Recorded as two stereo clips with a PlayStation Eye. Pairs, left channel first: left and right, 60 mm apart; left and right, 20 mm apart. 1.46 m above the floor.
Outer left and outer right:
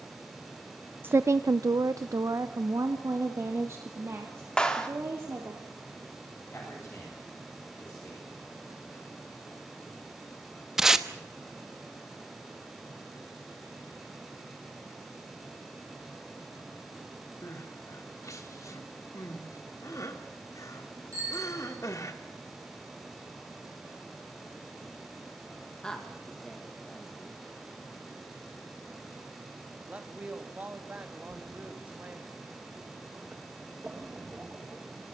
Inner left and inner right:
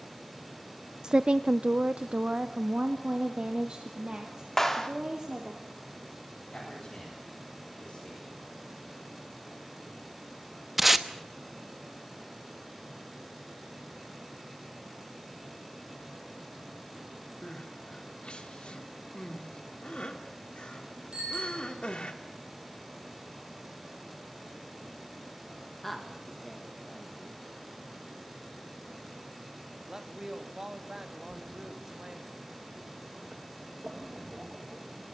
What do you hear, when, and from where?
1.0 s a woman speaking: 35° right (ahead or behind), 0.5 m; by 5.6 s 45° right (ahead or behind), 3.5 m
4.6 s a clap: 15° left (ahead or behind), 2.5 m
6.5 s a man speaking: 30° left (ahead or behind), 8.5 m
10.8 s tape being pulled: 10° right (ahead or behind), 1.1 m
17.4 s crying: 55° left (ahead or behind), 2.5 m
21.1 s a bicycle bell: 55° right (ahead or behind), 5 m
25.8 s a woman speaking: 10° left (ahead or behind), 2 m
29.8 s a man speaking: 25° right (ahead or behind), 1.9 m
31.3 s a splash: 20° right (ahead or behind), 2 m